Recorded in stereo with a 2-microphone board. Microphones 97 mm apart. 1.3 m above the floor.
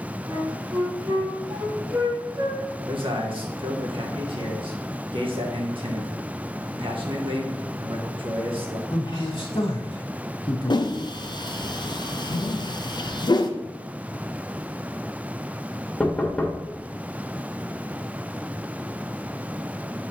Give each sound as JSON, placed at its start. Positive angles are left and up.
{"t": 0.3, "sound": "a flute", "side_deg": -55, "distance_m": 1.9}
{"t": 2.9, "sound": "a man speaking", "side_deg": -65, "distance_m": 1.4}
{"t": 8.9, "sound": "a man speaking", "side_deg": 60, "distance_m": 1.8}
{"t": 10.7, "sound": "a whoosh", "side_deg": 50, "distance_m": 0.6}
{"t": 16.0, "sound": "knocking", "side_deg": 10, "distance_m": 1.3}